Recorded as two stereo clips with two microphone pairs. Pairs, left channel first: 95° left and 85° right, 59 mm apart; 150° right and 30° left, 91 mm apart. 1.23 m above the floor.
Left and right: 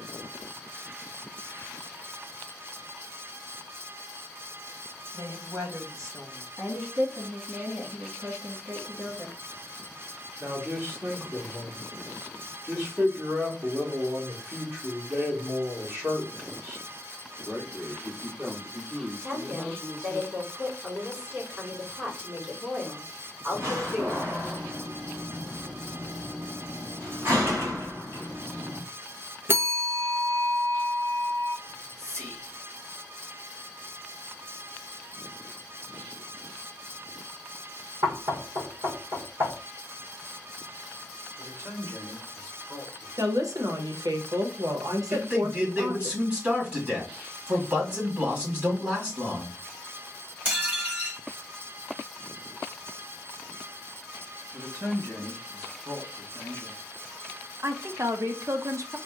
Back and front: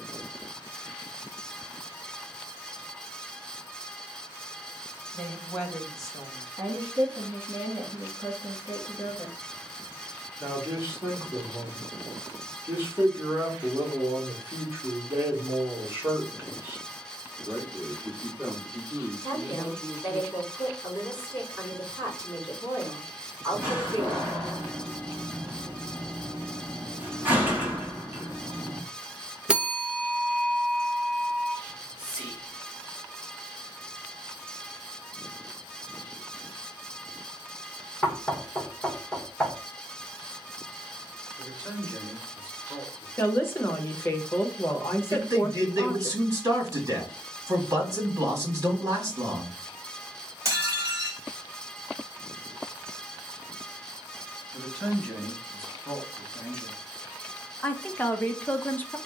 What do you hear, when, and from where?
5.1 s a woman speaking: 65° right, 1.7 m
6.6 s a woman speaking: 15° right, 1.9 m
10.4 s a man speaking: 35° right, 1.7 m
17.4 s a man speaking: 40° right, 2.5 m
19.2 s a woman speaking: 25° right, 3 m
23.5 s a door slam: 40° right, 1.5 m
29.5 s a bell: 50° right, 0.7 m
31.7 s whispering: 50° right, 3 m
38.0 s knocking: 70° right, 1.1 m
41.4 s a man speaking: 45° right, 2 m
43.2 s a woman speaking: 85° right, 0.9 m
45.1 s a man speaking: 25° right, 2.5 m
50.5 s dishes clattering: 25° right, 1.7 m
54.5 s a man speaking: 65° right, 1.7 m
57.6 s a woman speaking: 80° right, 0.7 m